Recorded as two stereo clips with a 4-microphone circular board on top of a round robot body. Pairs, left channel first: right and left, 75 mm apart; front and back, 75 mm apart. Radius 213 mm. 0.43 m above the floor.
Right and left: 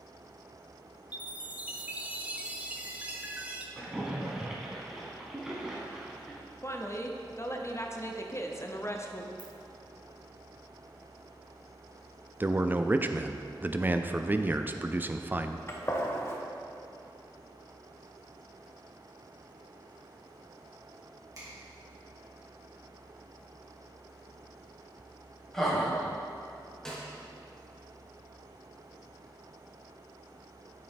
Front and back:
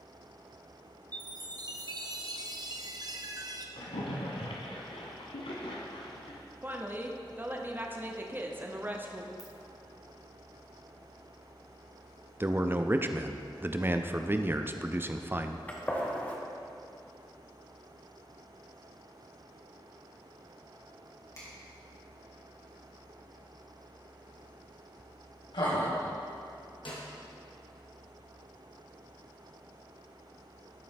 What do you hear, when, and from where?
1.1 s a chime: 160° left, 1.0 m
3.8 s a splash: 5° left, 1.0 m
6.6 s a woman speaking: 125° right, 1.3 m
9.4 s a ringtone: 95° right, 3 m
12.4 s a man speaking: 140° left, 0.8 m
15.7 s a gunshot: 60° right, 1.6 m
21.4 s a finger snap: 50° left, 3 m
25.5 s laughter: 5° right, 3.5 m
26.9 s a snare drum: 5° right, 2 m